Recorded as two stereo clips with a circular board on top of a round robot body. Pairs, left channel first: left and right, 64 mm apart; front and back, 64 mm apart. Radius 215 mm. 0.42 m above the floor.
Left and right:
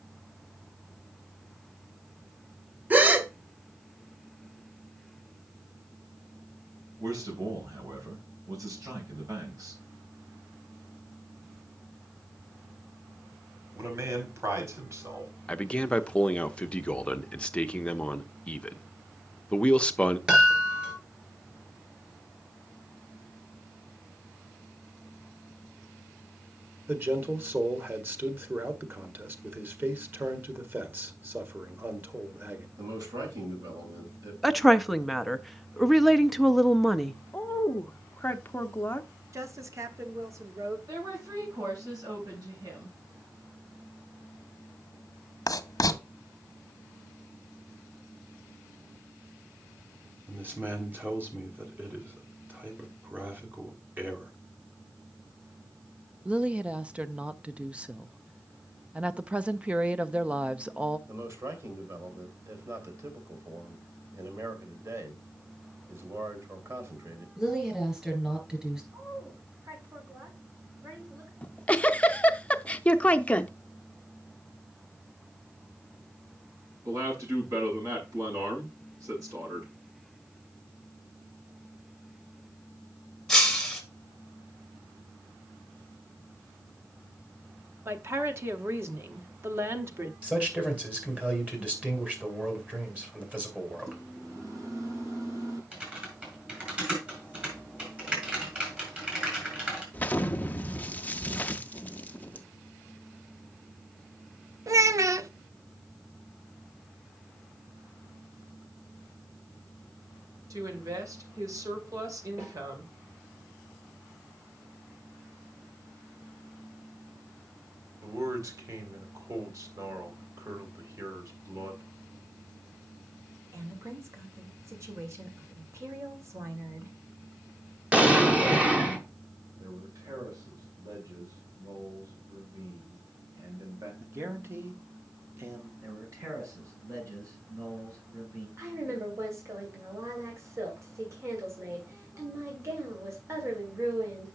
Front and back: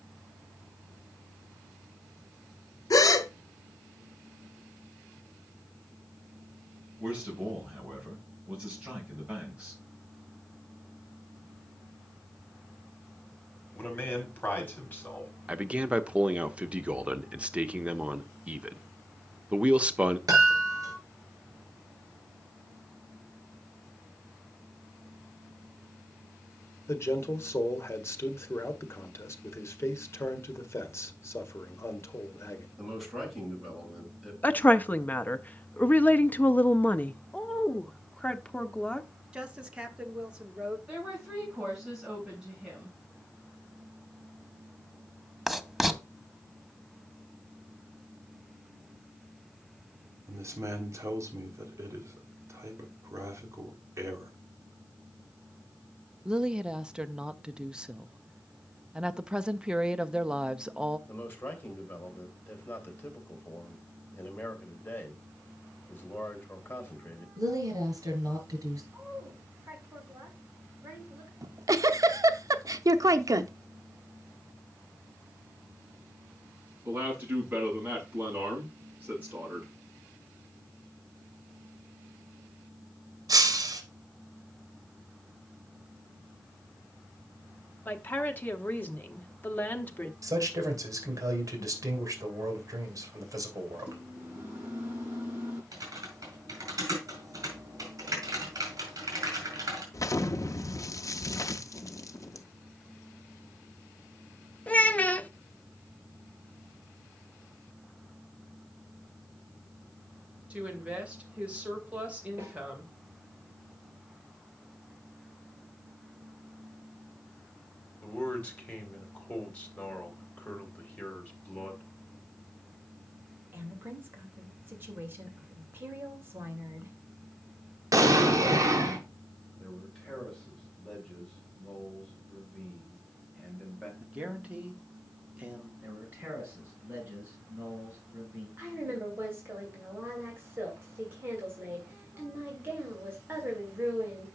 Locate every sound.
2.9 s a gasp: 25° right, 0.6 m
7.0 s a man speaking: 110° right, 3.5 m
13.8 s a man speaking: 60° right, 3.5 m
15.5 s a man speaking: 140° left, 1.0 m
20.3 s a chime: 165° right, 5.5 m
26.9 s a man speaking: 40° right, 1.5 m
32.8 s a man speaking: 95° right, 4.5 m
34.4 s a woman speaking: straight ahead, 0.9 m
37.3 s a woman speaking: 55° left, 1.0 m
39.3 s a woman speaking: 110° right, 1.8 m
40.9 s a woman speaking: 100° right, 5.5 m
45.5 s writing: 90° left, 0.9 m
50.3 s a man speaking: 145° right, 3 m
56.2 s a woman speaking: 125° right, 0.8 m
61.1 s a man speaking: 55° right, 2.5 m
67.4 s a woman speaking: 165° right, 4 m
68.9 s a woman speaking: 120° right, 7 m
71.4 s a giggle: 160° left, 0.7 m
76.8 s a man speaking: 120° right, 6.5 m
83.3 s breaking glass: 175° left, 1.2 m
87.8 s a woman speaking: 55° right, 1.4 m
90.2 s a man speaking: 155° right, 3.5 m
93.8 s a microwave: 115° right, 5.5 m
95.7 s typing on a keyboard: 155° right, 4 m
99.9 s an explosion: 30° left, 0.7 m
104.7 s a child speaking: 65° right, 0.6 m
110.5 s a woman speaking: 110° right, 3 m
112.4 s a snare drum: 125° right, 6.5 m
118.0 s a man speaking: 65° right, 3 m
123.5 s a woman speaking: 125° right, 2.5 m
127.9 s an explosion: 160° right, 1.7 m
129.6 s a man speaking: 80° right, 3 m
134.0 s a man speaking: 115° right, 2.0 m
135.8 s a man speaking: 120° right, 7.5 m
138.6 s a woman speaking: 125° right, 2.5 m